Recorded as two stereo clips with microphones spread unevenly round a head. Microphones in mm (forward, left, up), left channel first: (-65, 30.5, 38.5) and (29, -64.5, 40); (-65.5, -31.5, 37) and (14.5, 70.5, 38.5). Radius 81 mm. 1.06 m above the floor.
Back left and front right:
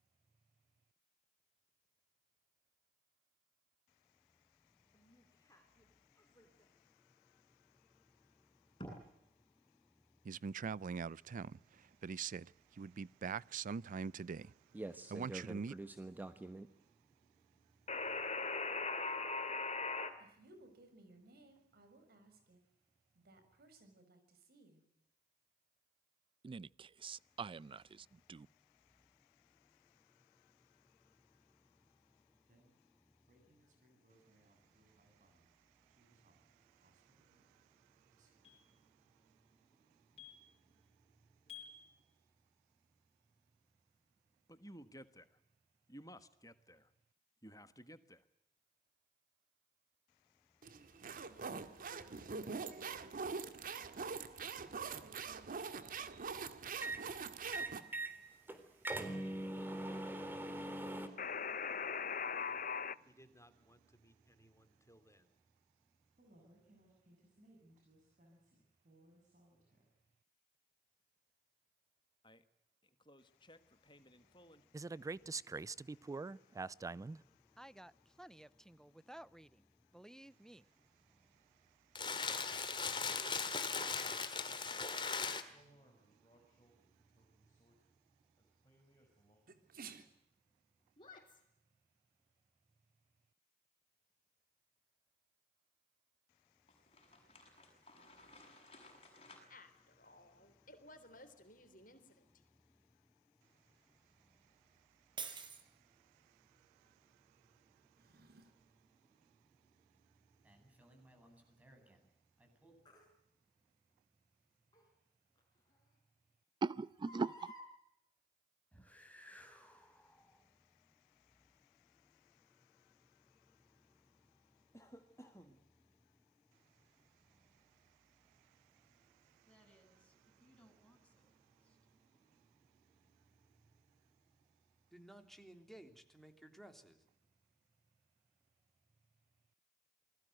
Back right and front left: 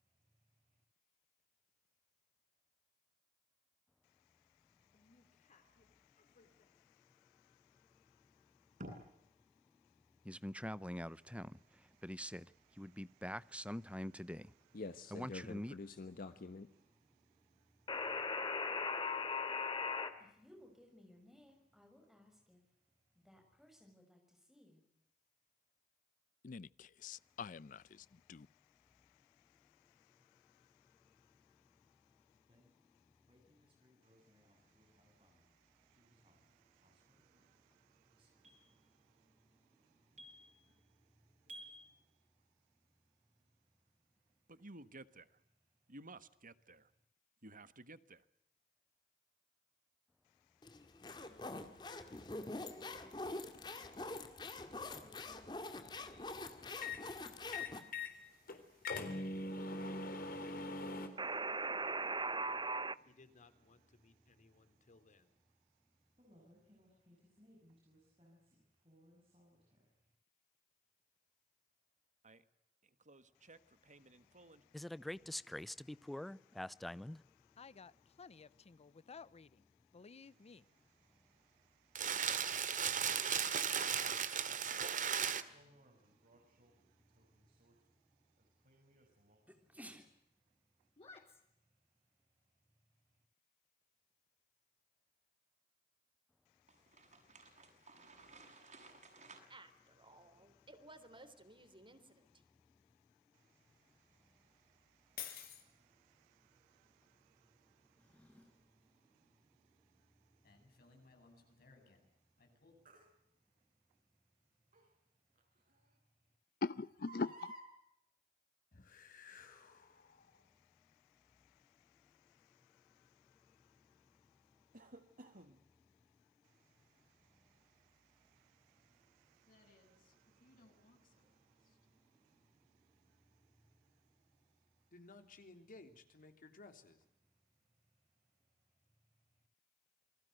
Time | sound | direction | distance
4.9 | a woman speaking | 160° right | 4 m
8.8 | a door slam | 75° left | 9.5 m
10.2 | a man speaking | 30° right | 0.6 m
14.7 | a man speaking | 120° right | 1.2 m
17.9 | a buzzer | 175° left | 2.5 m
20.2 | a woman speaking | 35° right | 7 m
26.4 | a man speaking | 100° right | 0.5 m
32.5 | a man speaking | 5° right | 9 m
38.4 | a bell | 80° left | 6.5 m
44.5 | a man speaking | 70° left | 1.4 m
50.6 | a zipper | 65° right | 2.0 m
56.8 | a microwave | 120° right | 4 m
61.2 | a buzzer | 105° left | 0.7 m
63.0 | a man speaking | 155° right | 3 m
66.2 | a woman speaking | 5° right | 7.5 m
72.2 | a man speaking | 80° left | 1.8 m
74.7 | a man speaking | 45° right | 0.6 m
77.6 | a woman speaking | 140° right | 0.9 m
82.0 | crumpling | 75° left | 1.6 m
85.5 | a man speaking | 70° left | 6.5 m
89.5 | a sneeze | 30° right | 3.5 m
91.0 | a woman speaking | 170° right | 3.5 m
96.7 | a rattle | 80° left | 7 m
99.5 | a woman speaking | 105° left | 3.5 m
105.2 | breaking glass | 100° right | 3.5 m
108.0 | a drawer | 45° right | 3 m
110.4 | a man speaking | 125° right | 9 m
112.8 | a baby crying | 70° left | 6 m
116.6 | a rattle | 100° right | 0.5 m
118.7 | a whoosh | 145° right | 4 m
124.7 | a cough | 65° left | 1.6 m
129.5 | a woman speaking | 145° right | 8 m
134.9 | a man speaking | 135° right | 3.5 m